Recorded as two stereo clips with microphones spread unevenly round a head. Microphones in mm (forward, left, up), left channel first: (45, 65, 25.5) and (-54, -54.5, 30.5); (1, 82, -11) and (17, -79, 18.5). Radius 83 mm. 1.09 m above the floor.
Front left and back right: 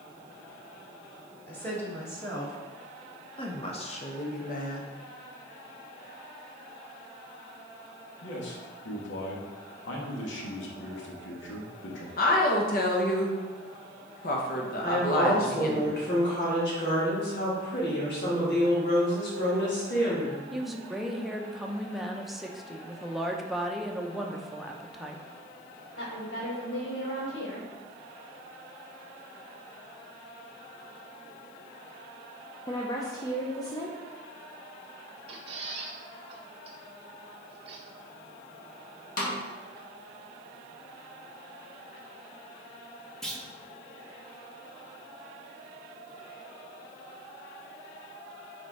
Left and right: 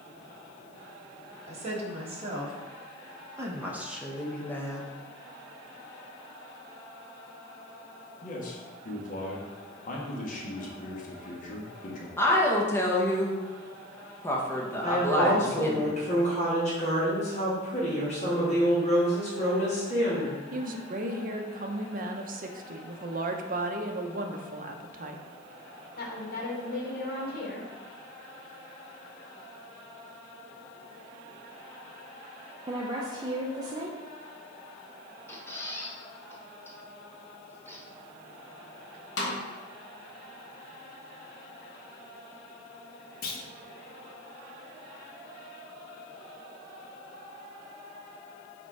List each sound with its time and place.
1.5 s a woman speaking: 30° right, 2 m; by 4.9 s 40° left, 1.1 m
8.2 s a man speaking: 55° left, 1.4 m
12.2 s a woman speaking: 25° left, 1.2 m
14.8 s a woman speaking: 50° left, 2.5 m
20.5 s a woman speaking: 40° right, 0.8 m
26.0 s a woman speaking: 60° left, 3 m
32.7 s a woman speaking: 10° right, 0.8 m
35.3 s a squeak: straight behind, 1.0 m
39.2 s a snare drum: 85° left, 1.6 m
43.2 s a clunk: 140° left, 1.0 m